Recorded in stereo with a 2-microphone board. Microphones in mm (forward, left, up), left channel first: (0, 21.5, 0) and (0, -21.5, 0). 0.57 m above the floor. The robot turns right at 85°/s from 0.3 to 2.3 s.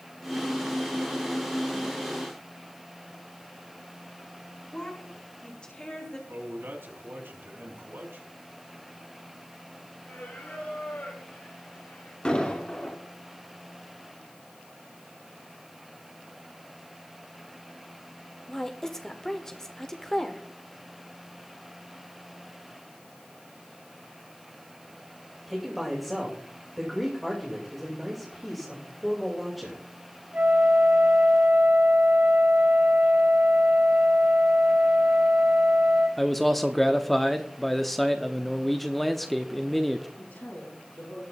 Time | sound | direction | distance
4.7 | a woman speaking | 25° left (ahead or behind) | 3 m
6.3 | a man speaking | 80° right | 4 m
10.0 | singing | 70° left (ahead or behind) | 4 m
12.2 | an explosion | 30° left (ahead or behind) | 2.5 m
18.5 | a woman speaking | 10° left (ahead or behind) | 1.3 m
25.5 | a man speaking | centre (ahead or behind) | 2.5 m
30.3 | a flute | 45° right (ahead or behind) | 5.5 m
36.2 | a man speaking | 5° left (ahead or behind) | 0.6 m
40.2 | a woman speaking | 80° left | 5 m